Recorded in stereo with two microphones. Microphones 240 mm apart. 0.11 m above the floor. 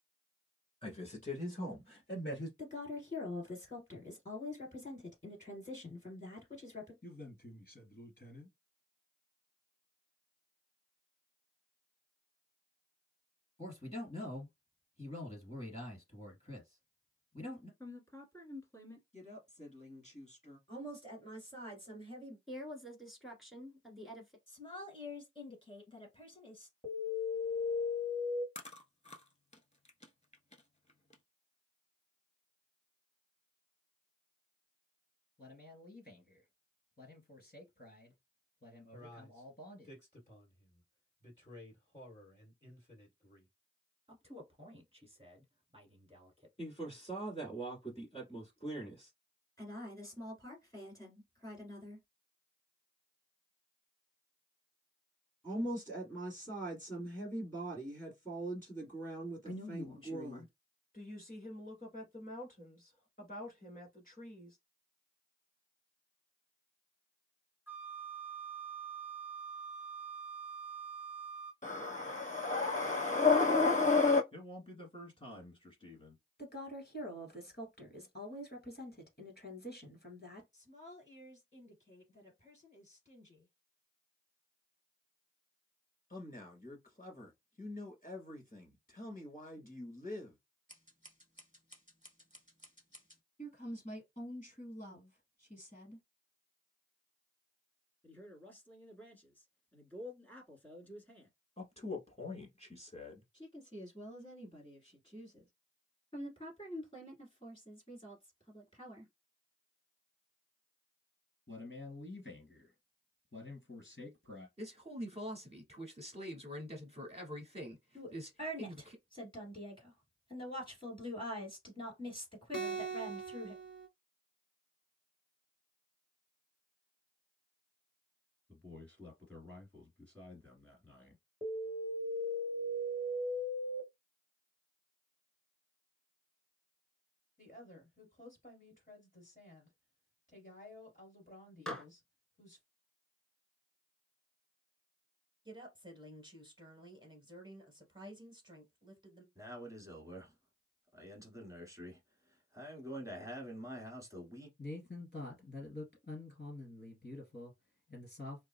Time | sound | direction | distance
0.8 | a man speaking | 25° left (ahead or behind) | 1.1 m
2.6 | a woman speaking | 30° left (ahead or behind) | 2 m
7.0 | a man speaking | 40° left (ahead or behind) | 2 m
13.6 | a man speaking | 25° left (ahead or behind) | 2 m
17.8 | a woman speaking | 10° left (ahead or behind) | 1.1 m
19.1 | a woman speaking | 30° left (ahead or behind) | 1.6 m
20.7 | a woman speaking | 20° left (ahead or behind) | 1.9 m
22.5 | a woman speaking | centre (ahead or behind) | 1.2 m
24.5 | a woman speaking | 20° left (ahead or behind) | 1.2 m
26.8 | an alarm | 35° left (ahead or behind) | 1.8 m
28.6 | chewing | 30° left (ahead or behind) | 0.6 m
35.4 | a man speaking | 40° left (ahead or behind) | 2 m
38.9 | a man speaking | 30° left (ahead or behind) | 1.8 m
44.1 | a man speaking | 25° right (ahead or behind) | 1.3 m
46.6 | a man speaking | 25° left (ahead or behind) | 1.7 m
49.6 | a woman speaking | 15° left (ahead or behind) | 1.7 m
55.4 | a woman speaking | 15° left (ahead or behind) | 2 m
59.5 | a man speaking | 25° left (ahead or behind) | 1.6 m
60.9 | a woman speaking | 35° left (ahead or behind) | 1.4 m
67.7 | a flute | 10° right (ahead or behind) | 0.7 m
71.6 | breathing | 35° left (ahead or behind) | 0.8 m
74.3 | a man speaking | 20° left (ahead or behind) | 1.5 m
76.4 | a woman speaking | 45° left (ahead or behind) | 1.5 m
80.5 | a woman speaking | 30° left (ahead or behind) | 2 m
86.1 | a man speaking | 35° left (ahead or behind) | 1.3 m
90.7 | scissors | 35° right (ahead or behind) | 0.9 m
93.4 | a woman speaking | 30° left (ahead or behind) | 2.0 m
98.0 | a man speaking | 10° left (ahead or behind) | 1.1 m
101.6 | a man speaking | 25° left (ahead or behind) | 1.2 m
103.3 | a woman speaking | 20° left (ahead or behind) | 1.4 m
106.1 | a woman speaking | 25° left (ahead or behind) | 1.6 m
111.5 | a man speaking | 45° left (ahead or behind) | 2.0 m
114.6 | a man speaking | 25° right (ahead or behind) | 1.1 m
118.0 | a woman speaking | 20° left (ahead or behind) | 2 m
122.5 | a guitar | 50° right (ahead or behind) | 0.6 m
128.5 | a man speaking | 5° left (ahead or behind) | 1.9 m
131.4 | an alarm | 5° right (ahead or behind) | 1.7 m
137.4 | a woman speaking | 35° left (ahead or behind) | 2 m
141.7 | dishes clattering | 5° left (ahead or behind) | 0.8 m
145.4 | a woman speaking | 20° right (ahead or behind) | 1.4 m
149.3 | a man speaking | 15° right (ahead or behind) | 1.1 m
154.6 | a man speaking | 45° left (ahead or behind) | 1.9 m